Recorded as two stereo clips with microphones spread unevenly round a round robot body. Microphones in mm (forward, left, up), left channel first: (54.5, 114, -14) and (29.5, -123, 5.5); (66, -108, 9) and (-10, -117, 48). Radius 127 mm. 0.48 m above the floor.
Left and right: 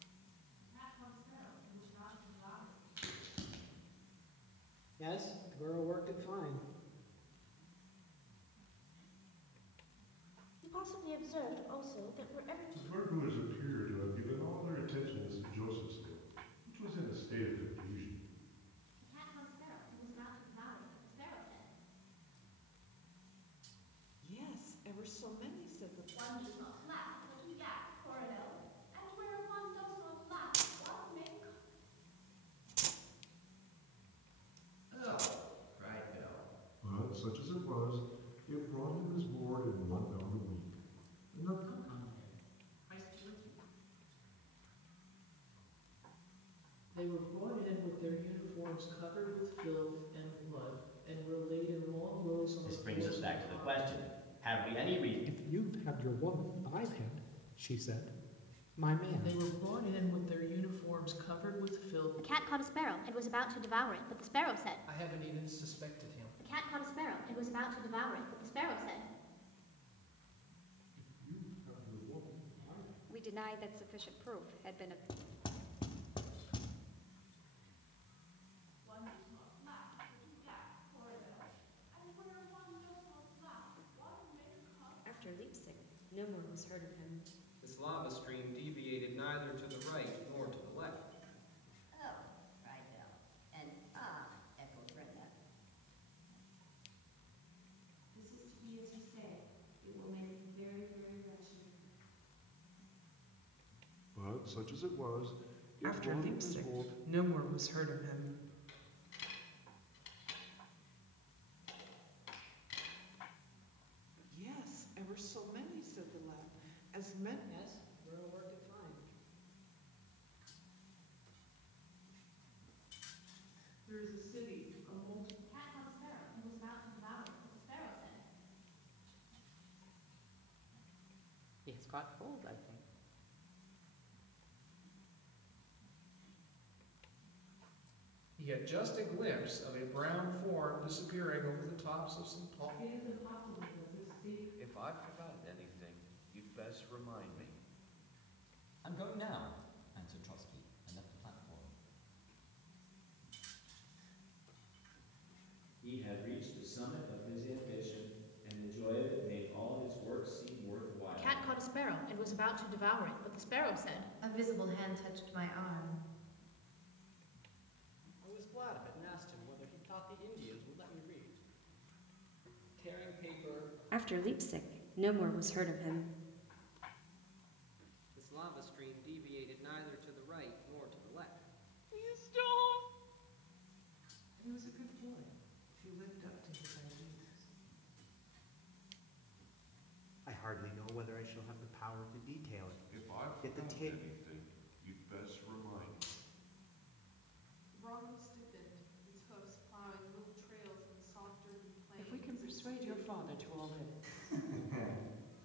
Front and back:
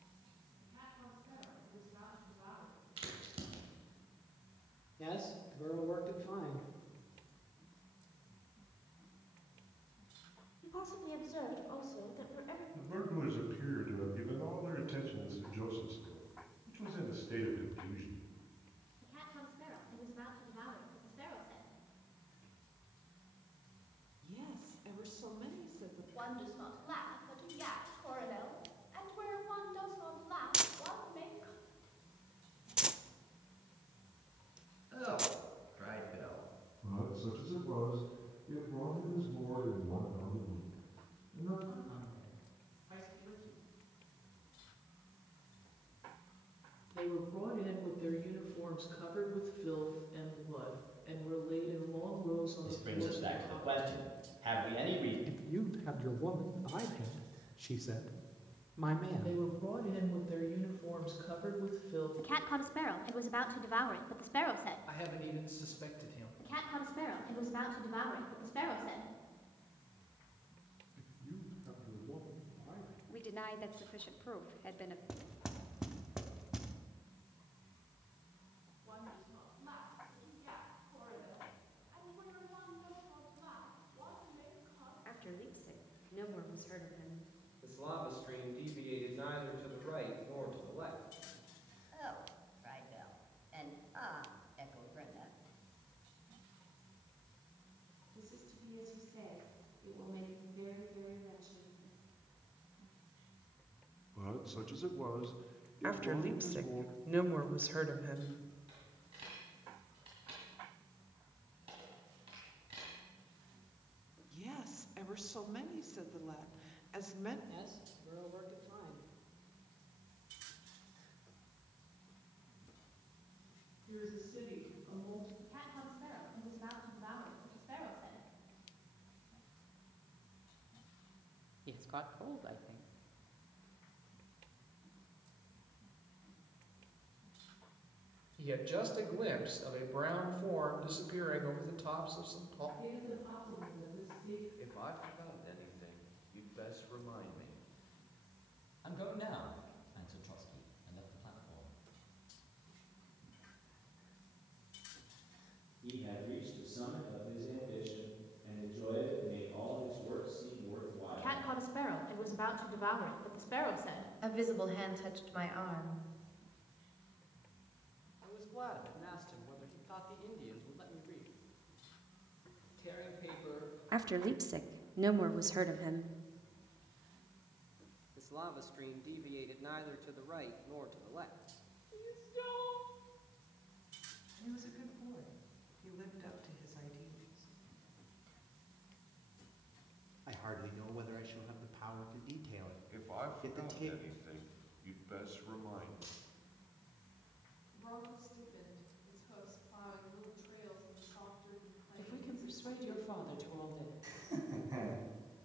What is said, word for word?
Yes, Burrow worked it fine. He possibly observed also that wherever The burglars appear to have given all their attention to Joseph's coat, which was in a state of confusion. The cat found Sparrow and was about to devour it, but the sparrow said, "Yes, ever so many," said the "One does not laugh at a yak, Coronel, and where one does not laugh, one may cut." "Oh!" cried Bill. But such as it was, it brought him his board in one bound of meat. Enough to Conrad. Vice guilty. They were brought in with their uniforms covered with filth and blood, and were laid in long rows on the floors. This brings us back to the question, have we any reason? "If you have your woman, I have," she said. "My man." They were brought in with their uniforms covered with filth. The cat caught a sparrow and was about to devour it, but the sparrow said, "I haven't even suspected him." The cat caught a sparrow and was about to devour it, but the sparrow said, "If you have your woman, I have." We denied that sufficient proof had been obtained. One does not laugh at a yak, Coronel, and where one does not laugh, one may cut. After Leipzig, no more was heard of him. This lava stream deviated neither to the right nor to the left. "Oh!" cried Bill. And "ah!" echoed Brenda. "This is to be as you say. It will make me very, very wretched." But such as it was, it After Leipzig, no more was heard of him. "Yes, ever so many," said the lad. "As many." Yes, Burrow worked it fine. "There is a city, a multi..." The cat caught a sparrow and was about to devour it, but the sparrow said, "He has caught cold, I think." He had just a glimpse of a brown form disappearing over the tops of some tall... It is an optimism that this city... If I've forgotten anything, you'd best remind me. "I'm going now," answered Trotsky, and left the platform. He had reached the summit of his ambition, and the joy of it made all his work seem worthwhile. The cat caught a sparrow and was about to devour it, but the sparrow said, "A visible hand touched my arm." I was glad and asked him whether he thought the Indians would let me read. Tearing paper... After Leipzig, no more was heard of him. This lava stream deviated neither to the right nor to the left. "Please don't!" And he was a good boy, if he lived up to his ideas. I hardly know whether I shall have the power to detail it. If I've forgotten anything, you'd best remind me. The bronco stiffened, its hoofs plowing little trails in the soft, dirty plain. "If we can persuade your father to all this..."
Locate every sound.
0.6 s a woman speaking: 150° right, 6.5 m
3.0 s a crack: 175° right, 2.5 m
5.0 s a man speaking: 15° left, 1.5 m
10.6 s a woman speaking: 15° left, 1.6 m
12.7 s a man speaking: 110° right, 3.5 m
19.0 s a woman speaking: 90° right, 6.5 m
24.2 s a woman speaking: 140° left, 1.3 m
26.1 s a woman speaking: 65° right, 3 m
30.5 s crumpling: 85° right, 0.7 m
34.9 s a woman speaking: 105° right, 7 m
36.8 s a man speaking: 115° left, 4.5 m
41.6 s a man speaking: 130° left, 6 m
46.9 s a woman speaking: 90° right, 5 m
52.6 s a man speaking: straight behind, 3.5 m
55.3 s a man speaking: 60° left, 1.3 m
59.2 s a woman speaking: 90° left, 1.9 m
62.2 s a woman speaking: 5° left, 1.0 m
64.9 s a man speaking: 20° right, 2.5 m
66.4 s a woman speaking: 5° right, 1.7 m
71.0 s a man speaking: 110° right, 6.5 m
73.1 s a woman speaking: 5° right, 1.2 m
75.1 s knocking: 50° left, 0.9 m
78.8 s a woman speaking: 130° right, 7 m
85.0 s a woman speaking: 35° left, 1.8 m
87.6 s a man speaking: 95° left, 2.5 m
91.9 s a woman speaking: 100° right, 3 m
98.1 s a woman speaking: 140° right, 5.5 m
104.2 s a man speaking: straight ahead, 1.4 m
105.8 s a woman speaking: 95° right, 1.7 m
108.7 s a dropped coin: 130° left, 2 m
112.3 s a finger snap: 130° left, 4.5 m
114.3 s a woman speaking: 55° right, 1.6 m
117.5 s a man speaking: 145° right, 2.0 m
123.9 s a woman speaking: 165° left, 5.5 m
125.4 s a woman speaking: 115° right, 3.5 m
131.7 s a man speaking: 165° right, 0.8 m
138.4 s a man speaking: 145° right, 2.5 m
142.8 s a woman speaking: 145° left, 5 m
144.6 s a man speaking: 10° right, 2.5 m
148.8 s a man speaking: 10° left, 3 m
155.8 s a man speaking: 140° left, 7 m
161.1 s a woman speaking: 40° left, 1.4 m
164.2 s a woman speaking: 85° right, 2.5 m
168.2 s a man speaking: 50° left, 1.6 m
172.4 s tearing paper: 35° right, 4.5 m
173.9 s a woman speaking: 135° right, 0.8 m
178.2 s a man speaking: 110° right, 1.2 m
181.9 s crying: 65° left, 0.5 m
184.4 s a woman speaking: 95° right, 4.5 m
190.3 s a man speaking: 150° left, 1.1 m
192.9 s a man speaking: 110° right, 2.5 m
196.0 s a dropped coin: 115° left, 1.5 m
197.7 s a woman speaking: 5° right, 3.5 m
202.0 s a woman speaking: 10° right, 3.5 m
204.0 s laughter: 130° right, 4 m